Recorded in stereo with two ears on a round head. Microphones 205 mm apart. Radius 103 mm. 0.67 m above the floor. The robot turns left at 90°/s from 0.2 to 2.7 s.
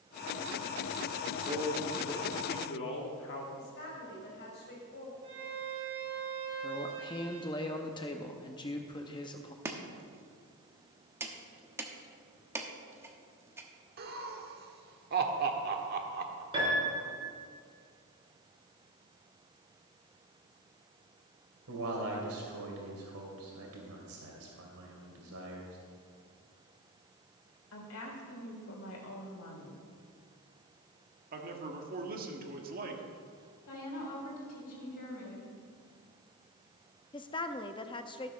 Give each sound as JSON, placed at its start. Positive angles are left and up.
{"t": 1.5, "sound": "a man speaking", "azimuth_deg": -140, "distance_m": 1.3}
{"t": 3.5, "sound": "a woman speaking", "side_deg": 50, "distance_m": 4.5}
{"t": 5.2, "sound": "a violin", "side_deg": -25, "distance_m": 4.0}
{"t": 6.6, "sound": "a man speaking", "side_deg": 20, "distance_m": 0.8}
{"t": 9.7, "sound": "chopping", "side_deg": -10, "distance_m": 1.1}
{"t": 14.0, "sound": "laughter", "side_deg": -45, "distance_m": 1.4}
{"t": 16.5, "sound": "a piano", "side_deg": -25, "distance_m": 5.0}
{"t": 21.7, "sound": "a man speaking", "side_deg": -70, "distance_m": 2.5}
{"t": 27.7, "sound": "a woman speaking", "side_deg": 65, "distance_m": 3.0}
{"t": 31.3, "sound": "a man speaking", "side_deg": -40, "distance_m": 1.5}
{"t": 33.7, "sound": "a woman speaking", "side_deg": 80, "distance_m": 3.5}
{"t": 37.1, "sound": "a woman speaking", "side_deg": 20, "distance_m": 0.6}